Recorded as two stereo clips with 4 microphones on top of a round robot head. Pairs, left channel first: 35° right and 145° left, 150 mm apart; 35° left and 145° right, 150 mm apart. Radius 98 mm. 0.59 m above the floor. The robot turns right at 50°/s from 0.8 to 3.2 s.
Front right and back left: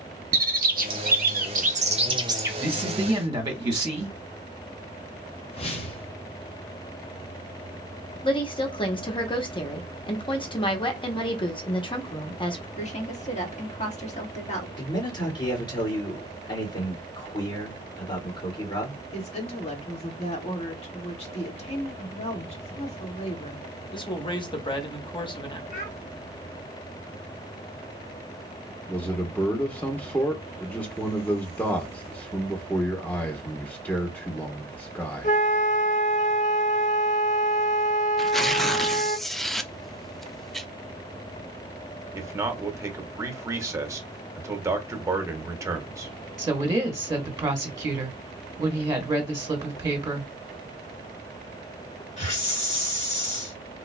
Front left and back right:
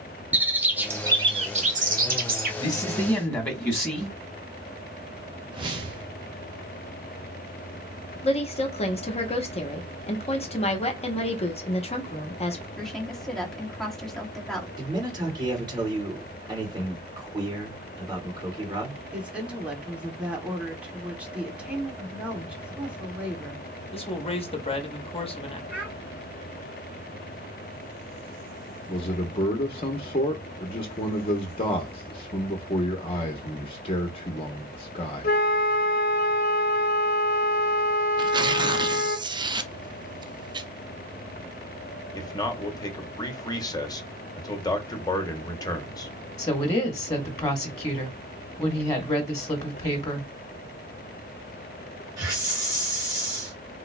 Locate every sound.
0.3 s a bird: 135° left, 0.7 m; by 2.5 s 140° right, 0.7 m
2.6 s a man speaking: 75° left, 1.1 m; by 4.1 s 105° left, 1.1 m
5.5 s a whoosh: 85° right, 0.9 m
8.2 s a woman speaking: 10° left, 1.0 m
12.8 s a woman speaking: 55° right, 1.6 m
14.8 s a man speaking: 90° right, 2.5 m
19.1 s a woman speaking: 70° right, 1.8 m
23.9 s a man speaking: 10° left, 1.1 m
25.7 s a child speaking: 65° right, 1.7 m
28.9 s a man speaking: 40° left, 0.9 m
35.2 s a flute: 10° left, 0.8 m
38.2 s tearing paper: 120° right, 0.5 m
42.1 s a man speaking: 85° left, 0.9 m
46.4 s a woman speaking: 95° left, 1.0 m
52.2 s a hiss: 80° right, 2.5 m